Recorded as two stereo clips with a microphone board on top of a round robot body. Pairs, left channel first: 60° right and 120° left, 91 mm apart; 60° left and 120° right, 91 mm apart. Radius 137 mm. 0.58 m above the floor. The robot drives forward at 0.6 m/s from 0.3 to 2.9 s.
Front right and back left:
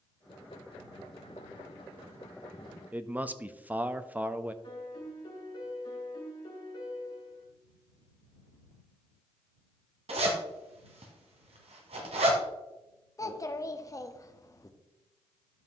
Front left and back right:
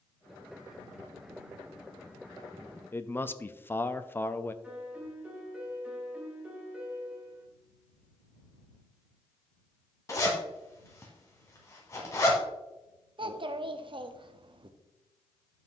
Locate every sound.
2.9 s a man speaking: 80° left, 0.7 m
4.6 s a piano: 45° right, 1.9 m
10.1 s a zipper: 120° left, 1.5 m
13.2 s a child speaking: 110° right, 0.9 m